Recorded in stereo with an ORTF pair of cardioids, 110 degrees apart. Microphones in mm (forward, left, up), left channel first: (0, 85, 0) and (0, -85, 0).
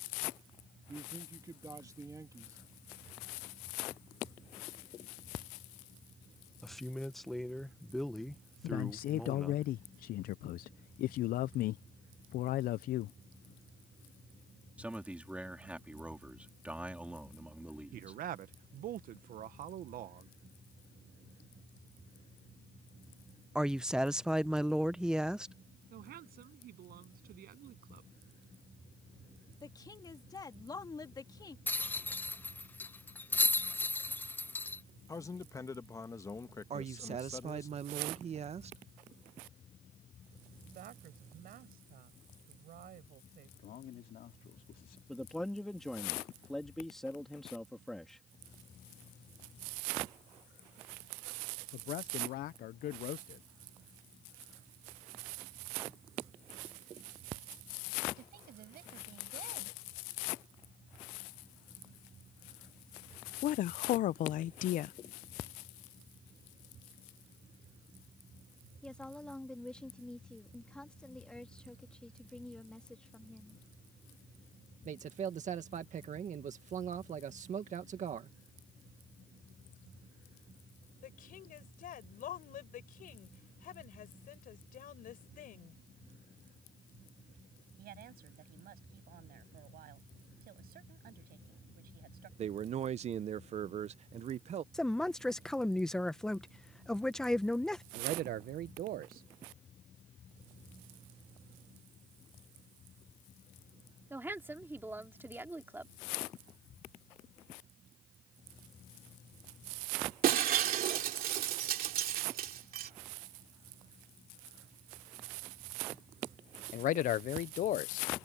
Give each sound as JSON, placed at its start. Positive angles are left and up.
{"t": 0.9, "sound": "a man speaking", "azimuth_deg": -20}
{"t": 6.6, "sound": "a man speaking", "azimuth_deg": 0}
{"t": 8.6, "sound": "a man speaking", "azimuth_deg": 65}
{"t": 14.8, "sound": "a man speaking", "azimuth_deg": -10}
{"t": 17.9, "sound": "a man speaking", "azimuth_deg": -60}
{"t": 23.6, "sound": "a woman speaking", "azimuth_deg": -5}
{"t": 25.9, "sound": "a woman speaking", "azimuth_deg": -70}
{"t": 29.6, "sound": "a woman speaking", "azimuth_deg": 25}
{"t": 31.7, "sound": "a rattle", "azimuth_deg": 10}
{"t": 35.1, "sound": "a man speaking", "azimuth_deg": 20}
{"t": 36.7, "sound": "a woman speaking", "azimuth_deg": -40}
{"t": 40.6, "sound": "a woman speaking", "azimuth_deg": -65}
{"t": 43.6, "sound": "a man speaking", "azimuth_deg": 60}
{"t": 45.1, "sound": "a man speaking", "azimuth_deg": 5}
{"t": 51.7, "sound": "a man speaking", "azimuth_deg": 65}
{"t": 58.2, "sound": "a woman speaking", "azimuth_deg": -70}
{"t": 63.4, "sound": "a woman speaking", "azimuth_deg": 60}
{"t": 68.8, "sound": "a woman speaking", "azimuth_deg": 5}
{"t": 74.8, "sound": "a man speaking", "azimuth_deg": -50}
{"t": 81.0, "sound": "a woman speaking", "azimuth_deg": 60}
{"t": 87.8, "sound": "a woman speaking", "azimuth_deg": -65}
{"t": 92.4, "sound": "a man speaking", "azimuth_deg": -45}
{"t": 94.7, "sound": "a man speaking", "azimuth_deg": 5}
{"t": 97.9, "sound": "a man speaking", "azimuth_deg": -65}
{"t": 104.1, "sound": "a woman speaking", "azimuth_deg": -15}
{"t": 110.2, "sound": "breaking glass", "azimuth_deg": -70}
{"t": 116.7, "sound": "a man speaking", "azimuth_deg": 55}